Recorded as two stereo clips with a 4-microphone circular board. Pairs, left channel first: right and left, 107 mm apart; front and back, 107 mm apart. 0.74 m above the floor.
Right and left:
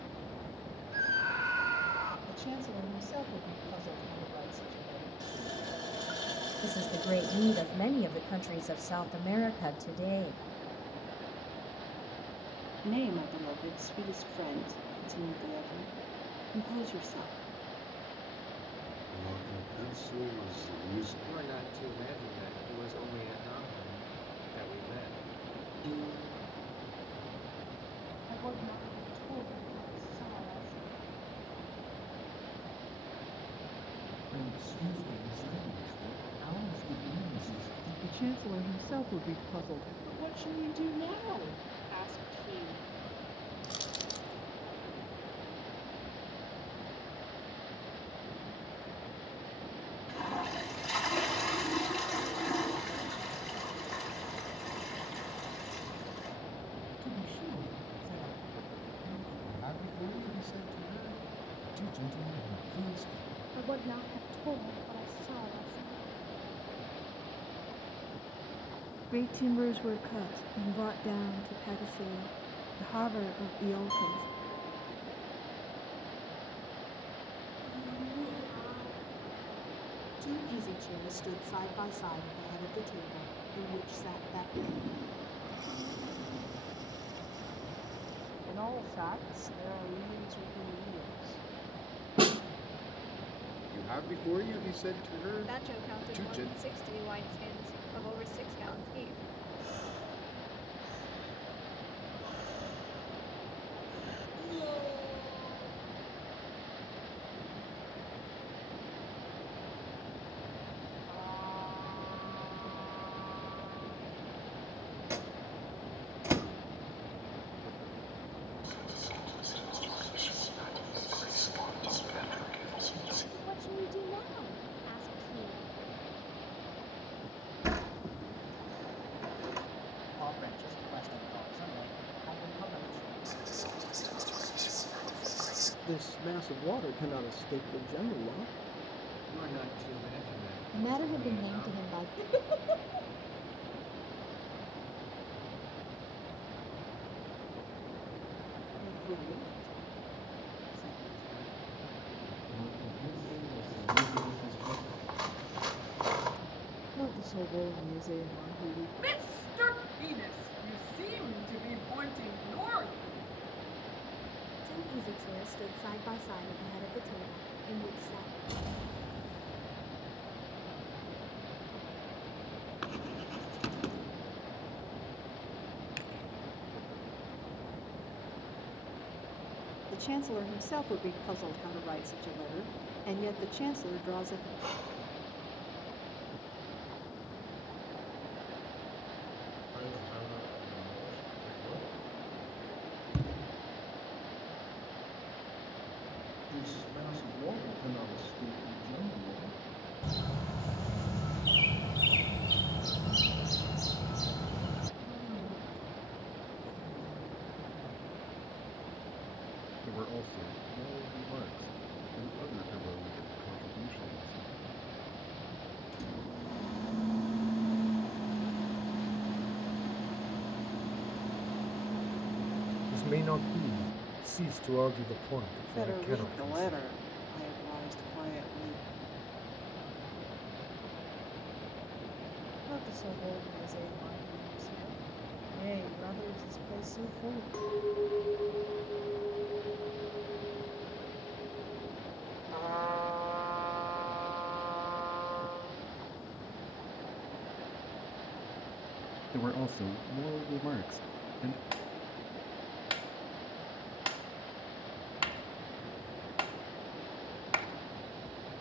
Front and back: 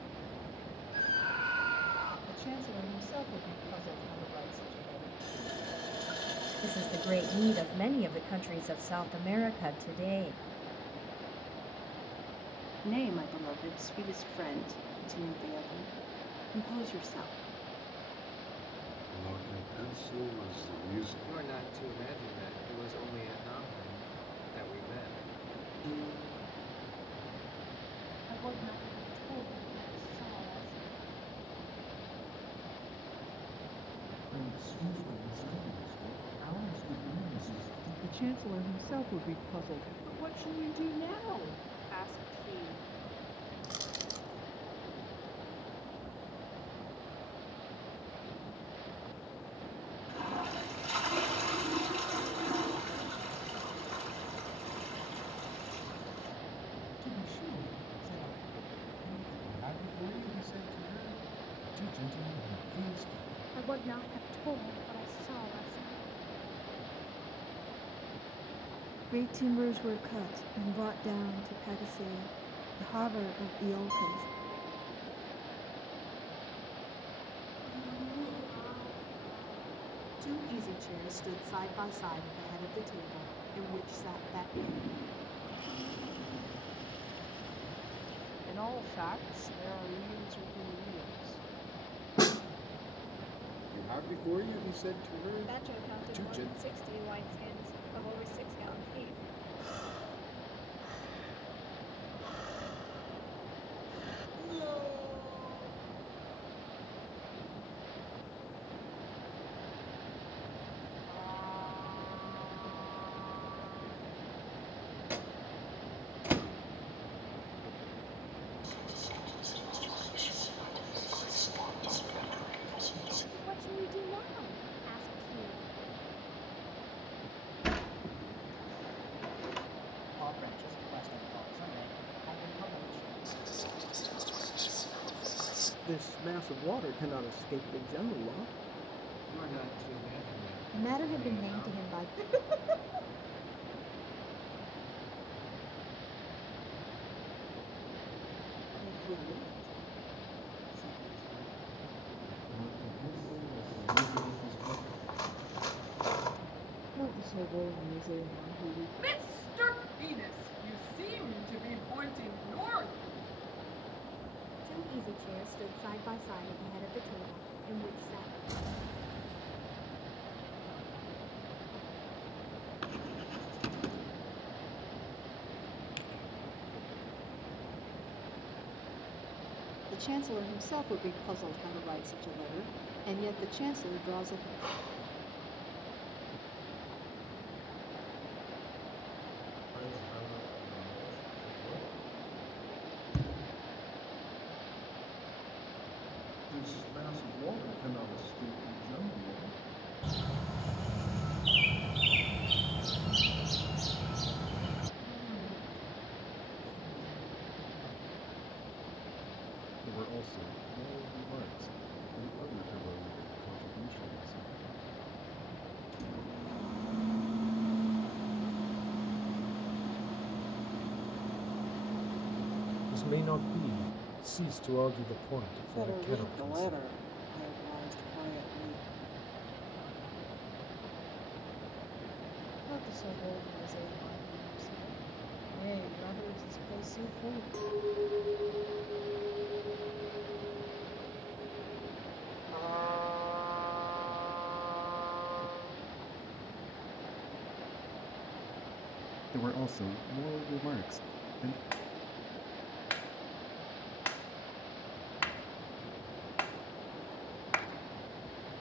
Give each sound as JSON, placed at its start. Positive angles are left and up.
{"t": 0.9, "sound": "a scream", "azimuth_deg": 150, "distance_m": 2.5}
{"t": 2.3, "sound": "a woman speaking", "azimuth_deg": 110, "distance_m": 4.5}
{"t": 5.2, "sound": "a running tap", "azimuth_deg": 145, "distance_m": 6.0}
{"t": 6.6, "sound": "a woman speaking", "azimuth_deg": -120, "distance_m": 1.3}
{"t": 12.8, "sound": "a woman speaking", "azimuth_deg": 80, "distance_m": 1.3}
{"t": 19.1, "sound": "a man speaking", "azimuth_deg": 105, "distance_m": 2.0}
{"t": 21.2, "sound": "a man speaking", "azimuth_deg": 80, "distance_m": 2.5}
{"t": 25.8, "sound": "a piano", "azimuth_deg": 60, "distance_m": 2.0}
{"t": 28.3, "sound": "a woman speaking", "azimuth_deg": 115, "distance_m": 6.0}
{"t": 34.3, "sound": "a man speaking", "azimuth_deg": 135, "distance_m": 4.5}
{"t": 38.0, "sound": "a woman speaking", "azimuth_deg": 130, "distance_m": 0.5}
{"t": 40.0, "sound": "a woman speaking", "azimuth_deg": 65, "distance_m": 2.0}
{"t": 43.6, "sound": "crushing", "azimuth_deg": -135, "distance_m": 3.0}
{"t": 50.1, "sound": "a toilet flushing", "azimuth_deg": 180, "distance_m": 3.5}
{"t": 57.0, "sound": "a man speaking", "azimuth_deg": 50, "distance_m": 5.0}
{"t": 59.5, "sound": "a man speaking", "azimuth_deg": -145, "distance_m": 4.5}
{"t": 63.5, "sound": "a woman speaking", "azimuth_deg": 80, "distance_m": 1.2}
{"t": 69.1, "sound": "a woman speaking", "azimuth_deg": -145, "distance_m": 0.6}
{"t": 73.9, "sound": "a piano", "azimuth_deg": -140, "distance_m": 4.0}
{"t": 77.6, "sound": "laughter", "azimuth_deg": 75, "distance_m": 7.0}
{"t": 80.2, "sound": "a woman speaking", "azimuth_deg": -130, "distance_m": 2.0}
{"t": 84.5, "sound": "a toilet flushing", "azimuth_deg": 40, "distance_m": 6.0}
{"t": 88.5, "sound": "a woman speaking", "azimuth_deg": 80, "distance_m": 0.6}
{"t": 92.2, "sound": "a snare drum", "azimuth_deg": 50, "distance_m": 0.8}
{"t": 93.7, "sound": "a man speaking", "azimuth_deg": 170, "distance_m": 2.0}
{"t": 95.5, "sound": "a woman speaking", "azimuth_deg": 175, "distance_m": 2.0}
{"t": 99.6, "sound": "a gasp", "azimuth_deg": 95, "distance_m": 2.5}
{"t": 104.4, "sound": "a man speaking", "azimuth_deg": -130, "distance_m": 2.5}
{"t": 111.1, "sound": "a trumpet", "azimuth_deg": 135, "distance_m": 7.0}
{"t": 115.1, "sound": "a microwave", "azimuth_deg": 125, "distance_m": 0.8}
{"t": 118.6, "sound": "whispering", "azimuth_deg": 165, "distance_m": 4.0}
{"t": 123.3, "sound": "a woman speaking", "azimuth_deg": -135, "distance_m": 0.9}
{"t": 127.6, "sound": "a sliding door", "azimuth_deg": 80, "distance_m": 0.9}
{"t": 130.2, "sound": "a man speaking", "azimuth_deg": 145, "distance_m": 4.0}
{"t": 133.2, "sound": "whispering", "azimuth_deg": 35, "distance_m": 0.7}
{"t": 135.8, "sound": "a man speaking", "azimuth_deg": -115, "distance_m": 0.6}
{"t": 139.3, "sound": "a man speaking", "azimuth_deg": 80, "distance_m": 8.5}
{"t": 140.7, "sound": "a woman speaking", "azimuth_deg": 120, "distance_m": 1.3}
{"t": 142.2, "sound": "a giggle", "azimuth_deg": -120, "distance_m": 1.0}
{"t": 148.7, "sound": "a woman speaking", "azimuth_deg": 170, "distance_m": 8.5}
{"t": 152.5, "sound": "a man speaking", "azimuth_deg": 145, "distance_m": 6.5}
{"t": 153.9, "sound": "scissors", "azimuth_deg": 50, "distance_m": 1.6}
{"t": 157.0, "sound": "a woman speaking", "azimuth_deg": 180, "distance_m": 0.6}
{"t": 159.0, "sound": "a shout", "azimuth_deg": 130, "distance_m": 1.1}
{"t": 164.7, "sound": "a woman speaking", "azimuth_deg": -130, "distance_m": 1.0}
{"t": 168.5, "sound": "an explosion", "azimuth_deg": 125, "distance_m": 3.0}
{"t": 172.8, "sound": "writing", "azimuth_deg": 175, "distance_m": 6.5}
{"t": 176.0, "sound": "a finger snap", "azimuth_deg": 40, "distance_m": 4.5}
{"t": 179.9, "sound": "a woman speaking", "azimuth_deg": -155, "distance_m": 1.6}
{"t": 184.6, "sound": "breathing", "azimuth_deg": 100, "distance_m": 4.0}
{"t": 189.8, "sound": "hammering", "azimuth_deg": 60, "distance_m": 8.5}
{"t": 196.5, "sound": "a man speaking", "azimuth_deg": 115, "distance_m": 4.5}
{"t": 200.0, "sound": "a bird", "azimuth_deg": -90, "distance_m": 0.6}
{"t": 205.0, "sound": "a woman speaking", "azimuth_deg": 55, "distance_m": 6.0}
{"t": 209.8, "sound": "a man speaking", "azimuth_deg": 15, "distance_m": 0.9}
{"t": 215.9, "sound": "a microwave", "azimuth_deg": -175, "distance_m": 4.0}
{"t": 222.9, "sound": "a man speaking", "azimuth_deg": 20, "distance_m": 0.8}
{"t": 225.8, "sound": "a woman speaking", "azimuth_deg": 175, "distance_m": 1.9}
{"t": 232.7, "sound": "a woman speaking", "azimuth_deg": 35, "distance_m": 1.5}
{"t": 237.5, "sound": "a clink", "azimuth_deg": -170, "distance_m": 1.6}
{"t": 242.5, "sound": "a trumpet", "azimuth_deg": 150, "distance_m": 3.0}
{"t": 249.3, "sound": "a man speaking", "azimuth_deg": -35, "distance_m": 0.8}
{"t": 251.7, "sound": "a clap", "azimuth_deg": 70, "distance_m": 1.6}